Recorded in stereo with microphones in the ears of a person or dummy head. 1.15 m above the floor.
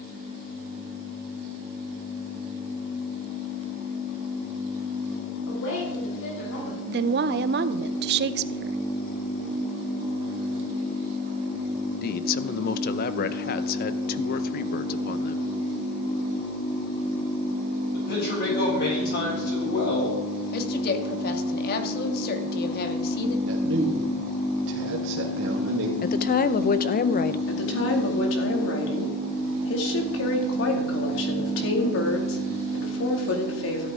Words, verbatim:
Then why a monument to Shakespeare? Indeed, some of the most elaborate hats had two or three birds upon them. The pitcher may go many times to the well. Mister Dick professed an absolute certainty of having seen it. At noon, Tad sat down on the At the time of which I am writing, at the time of which I am writing, his ship carried quite a collection of tame birds and four-footed favorites.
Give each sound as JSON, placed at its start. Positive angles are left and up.
{"t": 5.5, "sound": "a woman speaking", "side_deg": 75, "distance_m": 5.0}
{"t": 6.9, "sound": "a woman speaking", "side_deg": -55, "distance_m": 0.6}
{"t": 12.0, "sound": "a man speaking", "side_deg": 50, "distance_m": 0.8}
{"t": 17.9, "sound": "a man speaking", "side_deg": 50, "distance_m": 7.0}
{"t": 20.5, "sound": "a woman speaking", "side_deg": 55, "distance_m": 1.8}
{"t": 23.5, "sound": "a man speaking", "side_deg": -70, "distance_m": 1.5}
{"t": 26.0, "sound": "a woman speaking", "side_deg": 40, "distance_m": 0.6}
{"t": 27.5, "sound": "a woman speaking", "side_deg": 60, "distance_m": 2.5}